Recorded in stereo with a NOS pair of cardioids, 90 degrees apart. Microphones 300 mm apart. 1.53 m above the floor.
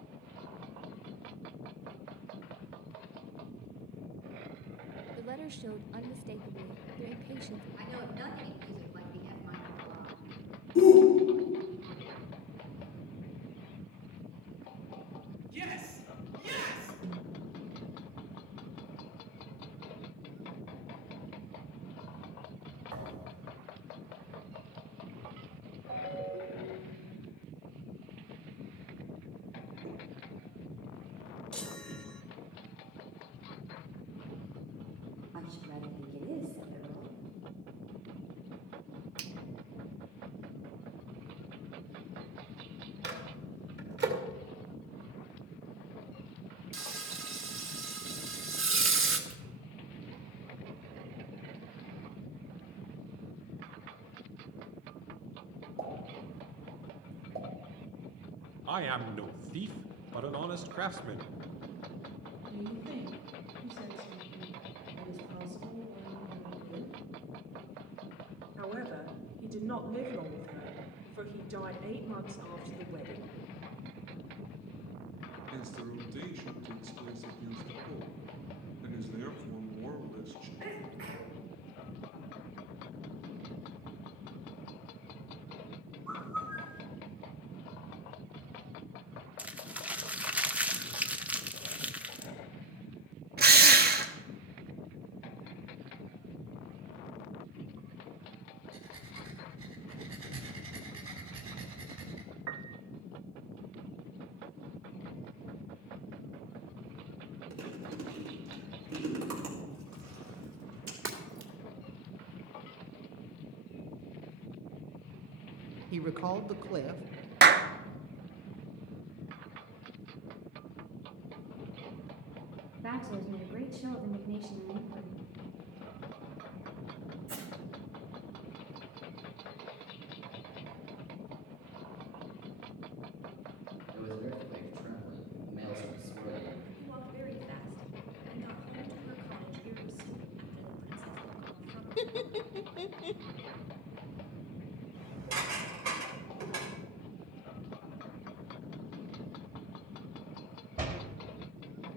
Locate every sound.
5.2 s a woman speaking: 35° right, 0.5 m
7.8 s a woman speaking: 40° right, 4.5 m
10.8 s a shout: 45° left, 0.8 m
15.5 s a shout: 45° right, 5.5 m
17.0 s a snare drum: 45° right, 5.5 m
22.9 s a thud: 50° right, 4 m
25.9 s a ringtone: 65° right, 3.5 m
29.8 s footsteps: 40° right, 5.5 m
31.5 s a chime: 5° left, 1.2 m
35.3 s a woman speaking: 50° right, 3 m
39.2 s a finger snap: 50° right, 0.6 m
43.0 s a microwave: 35° right, 2.5 m
46.7 s frying: 45° right, 1.9 m
49.3 s a pop: 55° right, 1.9 m
55.8 s a pop: 45° right, 3 m
58.7 s a man speaking: 50° right, 1.2 m
62.5 s a woman speaking: 35° right, 3 m
68.6 s a man speaking: 45° right, 2 m
75.5 s a man speaking: 60° right, 2.5 m
80.6 s a sneeze: 50° right, 6 m
86.1 s a bird: 5° right, 1.4 m
89.4 s crumpling: 5° right, 1.1 m
93.4 s a drill: 30° right, 1.5 m
98.7 s breathing: 50° right, 4 m
102.5 s a piano: 70° right, 0.5 m
107.5 s chewing: 65° right, 4.5 m
111.0 s breaking glass: 40° right, 2.5 m
115.9 s a woman speaking: 65° right, 0.9 m
117.4 s a clap: 35° right, 0.7 m
122.8 s a woman speaking: 35° right, 1.8 m
127.3 s footsteps: 65° right, 5.5 m
133.9 s a man speaking: 65° right, 4.5 m
136.8 s a woman speaking: 50° right, 4.5 m
142.0 s laughter: 25° left, 0.6 m
144.9 s dishes clattering: 65° right, 4.5 m
150.8 s a door slam: 25° right, 2 m